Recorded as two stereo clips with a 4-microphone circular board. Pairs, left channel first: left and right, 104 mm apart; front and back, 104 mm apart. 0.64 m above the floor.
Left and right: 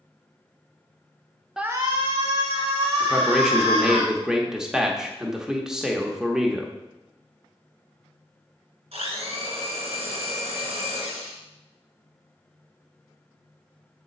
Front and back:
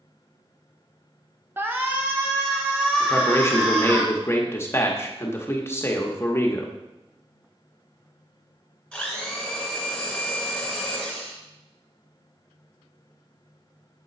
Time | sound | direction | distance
1.6 | a shout | 170° right | 0.6 m
3.0 | a man speaking | 10° right | 1.1 m
8.9 | a blender | 85° right | 2.5 m